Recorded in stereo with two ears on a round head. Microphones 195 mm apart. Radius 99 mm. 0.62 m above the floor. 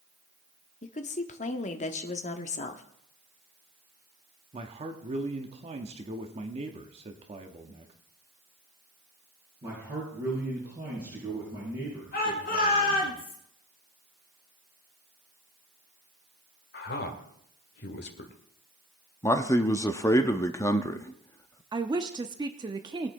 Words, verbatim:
He could see plainly that she was not herself. My heart really inclines to go with my neighbor, said Pliable Neck. My heart really inclines to go with my neighbor. Advance! Ha, he whispered. Martha was afraid of the country. I wish to speak to the king.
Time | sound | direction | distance
0.8 | a woman speaking | 35° left (ahead or behind) | 1.1 m
4.5 | a man speaking | 30° right (ahead or behind) | 1.1 m
9.6 | a man speaking | 25° right (ahead or behind) | 7 m
12.1 | a shout | 45° left (ahead or behind) | 5 m
16.7 | a man speaking | 50° left (ahead or behind) | 1.8 m
19.2 | a man speaking | 15° left (ahead or behind) | 0.7 m
21.7 | a woman speaking | 20° right (ahead or behind) | 0.6 m